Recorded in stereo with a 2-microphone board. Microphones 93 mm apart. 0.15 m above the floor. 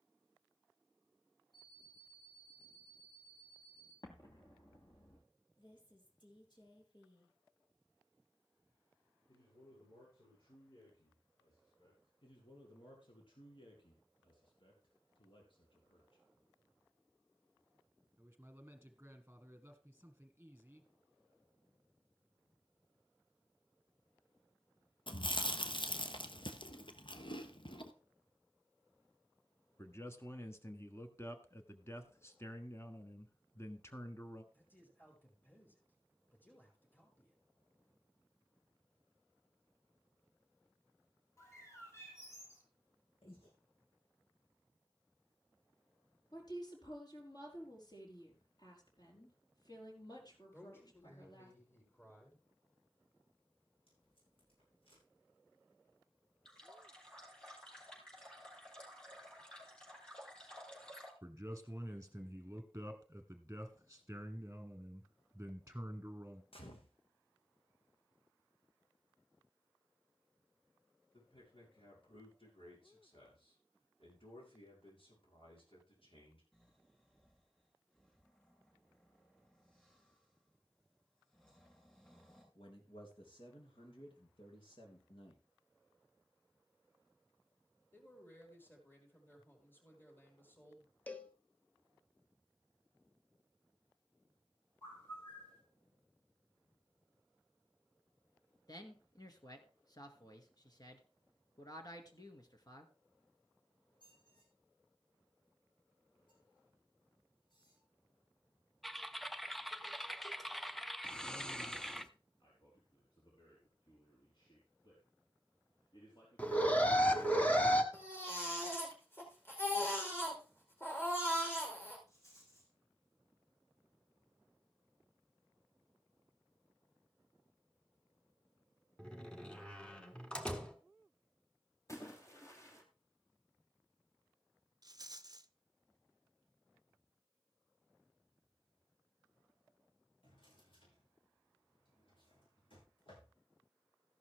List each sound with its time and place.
1.5 s an alarm clock: 60° left (ahead or behind), 8.5 m
4.0 s an explosion: 40° left (ahead or behind), 2.5 m
5.6 s a woman speaking: 55° left (ahead or behind), 4 m
9.3 s a man speaking: 60° left (ahead or behind), 8.5 m
12.2 s a man speaking: 65° left (ahead or behind), 3.5 m
18.2 s a man speaking: 25° right (ahead or behind), 1.7 m
25.1 s chewing: 60° left (ahead or behind), 1.1 m
29.8 s a man speaking: 30° left (ahead or behind), 1.3 m
34.5 s a man speaking: 20° left (ahead or behind), 5.5 m
41.4 s a bird: 30° left (ahead or behind), 3 m
43.2 s breathing: 75° left (ahead or behind), 5 m
46.3 s a woman speaking: 45° left (ahead or behind), 5 m
50.5 s a man speaking: 30° left (ahead or behind), 6.5 m
53.9 s tape being pulled: 80° left, 8.5 m
56.5 s a running tap: 10° left (ahead or behind), 3.5 m
61.2 s a man speaking: 25° right (ahead or behind), 1.5 m
66.5 s a gunshot: 80° left, 2 m
71.1 s a man speaking: 75° left (ahead or behind), 7 m
76.5 s snoring: 10° left (ahead or behind), 6 m
82.5 s a man speaking: 70° left (ahead or behind), 4 m
87.9 s a man speaking: 25° left (ahead or behind), 5 m
91.1 s a cowbell: 15° left (ahead or behind), 0.9 m
94.8 s a bird: 25° left (ahead or behind), 4 m
98.7 s a man speaking: 45° left (ahead or behind), 2.0 m
104.0 s a squeak: 55° left (ahead or behind), 6.5 m
108.8 s typing on a keyboard: centre (ahead or behind), 0.6 m
111.0 s snoring: 10° left (ahead or behind), 0.7 m
112.4 s a man speaking: 55° left (ahead or behind), 4.5 m
116.4 s an alarm: 15° left (ahead or behind), 1.3 m
117.9 s a baby crying: 25° left (ahead or behind), 5 m
122.1 s a rattle: 35° left (ahead or behind), 5.5 m
129.0 s a door slam: 10° left (ahead or behind), 1.4 m
131.9 s a splash: 30° left (ahead or behind), 1.8 m
134.8 s a rattle: 45° right (ahead or behind), 0.5 m
140.2 s a drawer: 75° left (ahead or behind), 9 m